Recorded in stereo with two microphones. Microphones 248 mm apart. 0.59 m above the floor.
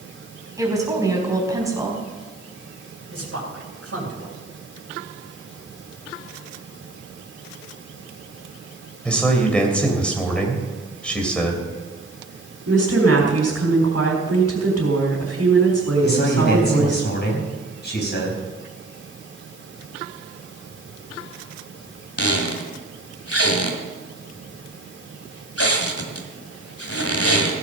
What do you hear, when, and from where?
0.6 s a woman speaking: 15° right (ahead or behind), 4 m
3.1 s a man speaking: 65° right (ahead or behind), 3.5 m
9.1 s a man speaking: 5° left (ahead or behind), 3 m
12.7 s a woman speaking: 75° right (ahead or behind), 3.5 m
16.0 s a man speaking: 45° left (ahead or behind), 4.5 m
22.2 s a squeak: 70° left (ahead or behind), 1.9 m